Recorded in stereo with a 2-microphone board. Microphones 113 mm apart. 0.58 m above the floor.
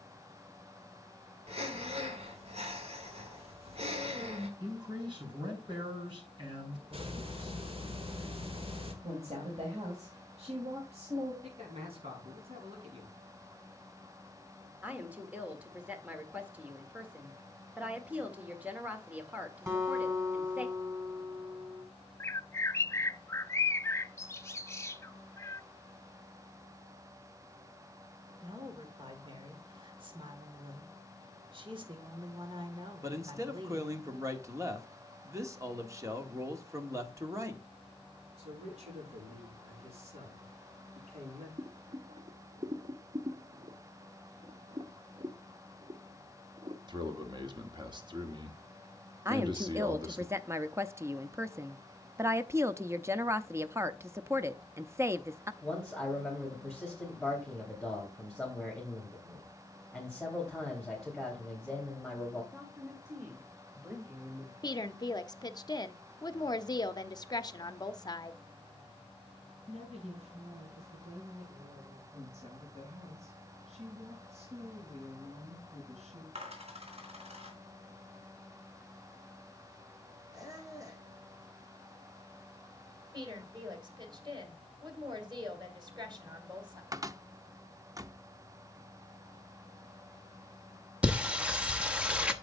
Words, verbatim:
Increase of rent bearers and once out of the house, she walked slowly. Take that mask off and let's have a look at you. I am too ill to present my request to you in person, but I appeal to your generosity of heart to support it and say... No, replied Mary, smiling a little. She's the only one I know. But instead of coiling from right to left, this olive shell rolls from left to right. So Richard of the Lee and his son became left. A thrill of amazement passed through me. I am too ill to present my request to you in person, but I appeal to your generosity of heart to support it and save this... Once I remember the persistent barking of a dog from somewhere inland of me, and several times I took out and examined my revolver. Doctor McTeague, blinking in the... Peter and Felix pitched in, with more zeal than discretion on both sides. Never hear from her as the daylight rolled. Once out of the house, she walked slowly along with the ship. Peter and Felix pitched in, with more zeal than discretion on both sides.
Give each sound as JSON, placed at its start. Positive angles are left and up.
{"t": 1.5, "sound": "breathing", "side_deg": -65, "distance_m": 1.9}
{"t": 4.6, "sound": "a man speaking", "side_deg": -45, "distance_m": 7.0}
{"t": 6.9, "sound": "a hiss", "side_deg": -55, "distance_m": 1.8}
{"t": 9.0, "sound": "a woman speaking", "side_deg": -70, "distance_m": 2.5}
{"t": 11.4, "sound": "a man speaking", "side_deg": -65, "distance_m": 6.0}
{"t": 14.8, "sound": "a woman speaking", "side_deg": -15, "distance_m": 1.9}
{"t": 19.7, "sound": "a guitar", "side_deg": -25, "distance_m": 3.0}
{"t": 22.2, "sound": "a bird", "side_deg": 25, "distance_m": 0.5}
{"t": 28.4, "sound": "a woman speaking", "side_deg": -45, "distance_m": 2.0}
{"t": 33.0, "sound": "a man speaking", "side_deg": -25, "distance_m": 1.5}
{"t": 38.4, "sound": "a man speaking", "side_deg": -75, "distance_m": 7.0}
{"t": 41.6, "sound": "boiling", "side_deg": -55, "distance_m": 0.7}
{"t": 46.9, "sound": "a man speaking", "side_deg": -40, "distance_m": 1.5}
{"t": 49.2, "sound": "a woman speaking", "side_deg": -25, "distance_m": 0.6}
{"t": 55.6, "sound": "a man speaking", "side_deg": -5, "distance_m": 3.5}
{"t": 62.5, "sound": "a woman speaking", "side_deg": -15, "distance_m": 1.4}
{"t": 64.6, "sound": "a woman speaking", "side_deg": 35, "distance_m": 0.7}
{"t": 69.7, "sound": "a woman speaking", "side_deg": -70, "distance_m": 6.0}
{"t": 72.1, "sound": "a woman speaking", "side_deg": -85, "distance_m": 7.5}
{"t": 76.3, "sound": "a dropped coin", "side_deg": -65, "distance_m": 3.5}
{"t": 80.3, "sound": "a squeak", "side_deg": -30, "distance_m": 5.0}
{"t": 83.1, "sound": "a woman speaking", "side_deg": -40, "distance_m": 2.5}
{"t": 86.9, "sound": "a cupboard door", "side_deg": -30, "distance_m": 0.5}
{"t": 91.0, "sound": "singing", "side_deg": -10, "distance_m": 1.0}